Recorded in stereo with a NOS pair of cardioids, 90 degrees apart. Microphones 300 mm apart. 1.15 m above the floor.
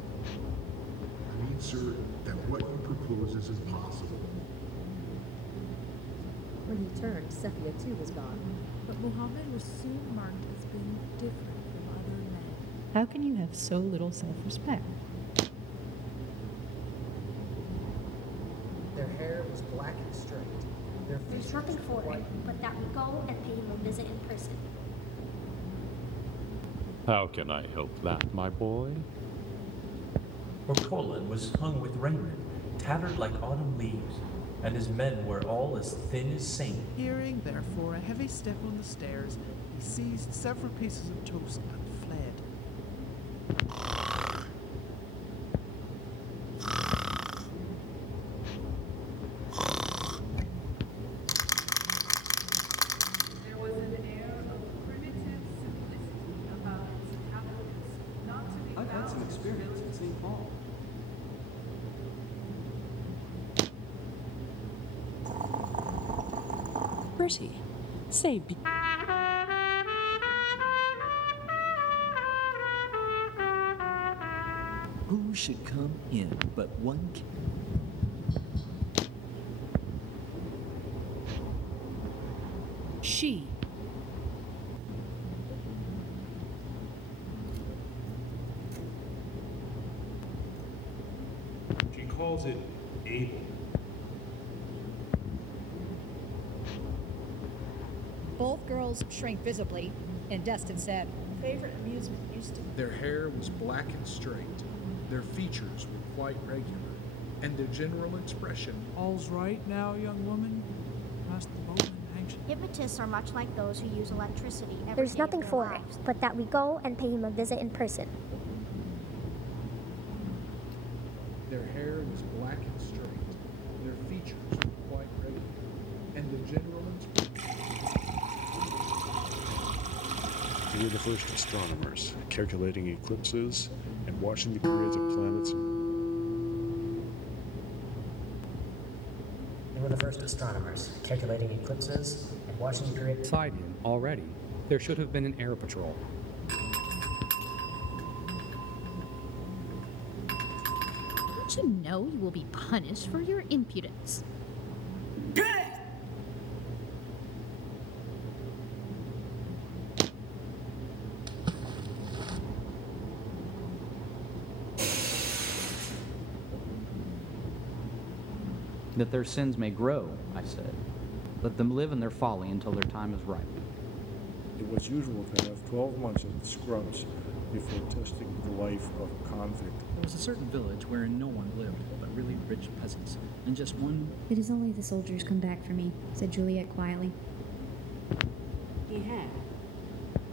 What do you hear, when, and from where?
1.3 s a man speaking: 45° right, 9.5 m
6.7 s a woman speaking: 10° right, 1.8 m
8.9 s a woman speaking: 45° left, 1.6 m
12.9 s a woman speaking: 25° right, 1.1 m
18.9 s a man speaking: 10° right, 5 m
21.3 s a woman speaking: 65° left, 3.5 m
27.1 s a man speaking: 20° right, 0.6 m
30.7 s a man speaking: straight ahead, 6.5 m
37.0 s a woman speaking: 55° left, 1.0 m
43.7 s snoring: straight ahead, 0.6 m
50.3 s ticking: 10° left, 1.5 m
53.4 s a woman speaking: 35° right, 8.5 m
58.8 s a man speaking: 65° left, 3 m
65.2 s boiling: 25° right, 1.9 m
67.2 s a woman speaking: 20° left, 0.6 m
68.7 s a trumpet: 55° left, 1.6 m
75.1 s a man speaking: 55° right, 1.2 m
77.3 s tapping: 15° left, 3.5 m
83.0 s a woman speaking: 25° right, 0.7 m
87.4 s keys jangling: 30° right, 3.5 m
91.9 s a man speaking: 35° left, 4.5 m
98.4 s a woman speaking: 25° right, 1.0 m
101.3 s a woman speaking: 25° right, 5 m
102.8 s a man speaking: 40° left, 1.6 m
109.0 s a woman speaking: 70° left, 0.9 m
112.5 s a woman speaking: 55° right, 1.2 m
115.0 s a woman speaking: 10° right, 0.5 m
121.5 s a man speaking: 30° right, 1.3 m
127.3 s a running tap: 25° right, 1.8 m
130.7 s a man speaking: 30° left, 0.7 m
134.6 s a guitar: 15° left, 4.5 m
139.8 s a man speaking: 10° right, 7.5 m
143.2 s a man speaking: 30° right, 0.7 m
146.5 s a doorbell: 40° right, 7.5 m
151.4 s a woman speaking: 45° left, 0.7 m
155.2 s a shout: 40° right, 2.5 m
161.3 s a splash: 15° right, 1.4 m
164.8 s breaking glass: 30° right, 8 m
169.0 s a man speaking: straight ahead, 0.6 m
174.6 s a man speaking: 5° left, 2 m
180.0 s a man speaking: 50° right, 1.7 m
184.3 s a woman speaking: 30° right, 0.8 m
188.9 s a woman speaking: 25° right, 3.5 m